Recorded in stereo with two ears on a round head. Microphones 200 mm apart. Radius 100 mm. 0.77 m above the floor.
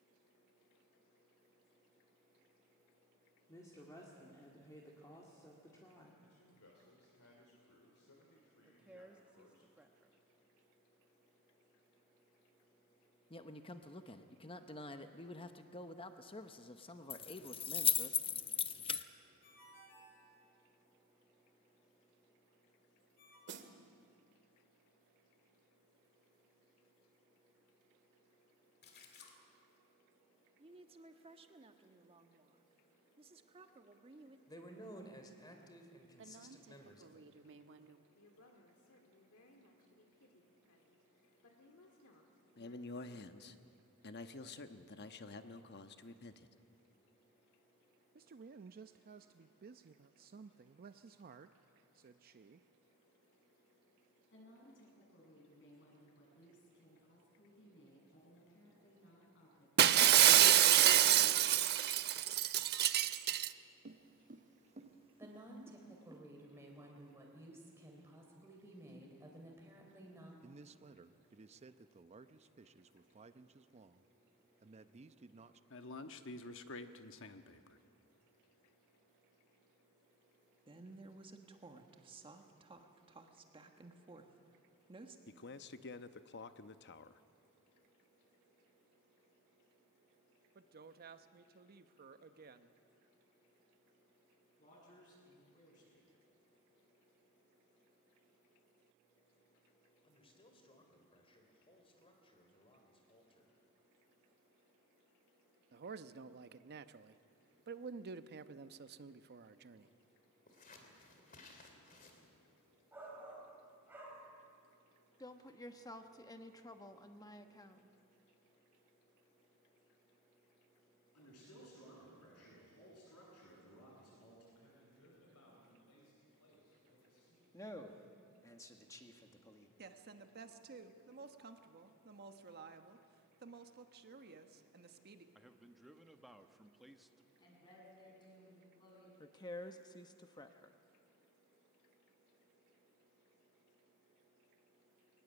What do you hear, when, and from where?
3.5 s a woman speaking: 15° left (ahead or behind), 2 m
6.2 s a man speaking: 75° left (ahead or behind), 3 m
8.7 s a woman speaking: 5° right (ahead or behind), 0.8 m
13.3 s a man speaking: 25° left (ahead or behind), 0.8 m
17.1 s keys jangling: 25° left (ahead or behind), 0.6 m
19.4 s a ringtone: 60° left (ahead or behind), 8 m
23.5 s a snare drum: 55° right (ahead or behind), 1.6 m
28.8 s a splash: 45° left (ahead or behind), 2.5 m
30.6 s a woman speaking: 25° right (ahead or behind), 1.3 m
34.5 s a man speaking: 20° left (ahead or behind), 2.5 m
36.2 s a woman speaking: 60° right (ahead or behind), 1.3 m
38.1 s a woman speaking: 70° left (ahead or behind), 1.8 m
42.6 s a man speaking: 50° left (ahead or behind), 1.0 m
48.1 s a man speaking: 45° right (ahead or behind), 0.5 m
54.3 s a woman speaking: 60° left (ahead or behind), 7.5 m
59.8 s breaking glass: 45° right (ahead or behind), 0.6 m
63.9 s footsteps: 50° right (ahead or behind), 1.5 m; by 66.2 s 15° right (ahead or behind), 2.5 m
65.2 s a woman speaking: 10° right (ahead or behind), 3 m
70.4 s a man speaking: 30° right (ahead or behind), 0.6 m
75.7 s a man speaking: 60° left (ahead or behind), 1.1 m
80.7 s a woman speaking: 25° right (ahead or behind), 1.4 m
85.3 s a man speaking: 50° left (ahead or behind), 0.8 m
90.5 s a woman speaking: 45° right (ahead or behind), 0.9 m
94.6 s a man speaking: 35° left (ahead or behind), 8 m
100.0 s a man speaking: 25° left (ahead or behind), 3.5 m
105.7 s a man speaking: 50° right (ahead or behind), 0.7 m
110.5 s scissors: 40° left (ahead or behind), 3 m
112.9 s a shout: 10° right (ahead or behind), 5 m
115.2 s a woman speaking: 15° left (ahead or behind), 1.1 m
121.1 s a man speaking: 80° left, 9.5 m
124.5 s a man speaking: 75° left (ahead or behind), 5 m
127.5 s a man speaking: 15° left (ahead or behind), 1.6 m
129.8 s a woman speaking: 45° right (ahead or behind), 1.2 m
135.3 s a man speaking: centre (ahead or behind), 1.0 m
137.4 s a woman speaking: 20° left (ahead or behind), 6.5 m
139.2 s a woman speaking: 20° left (ahead or behind), 0.7 m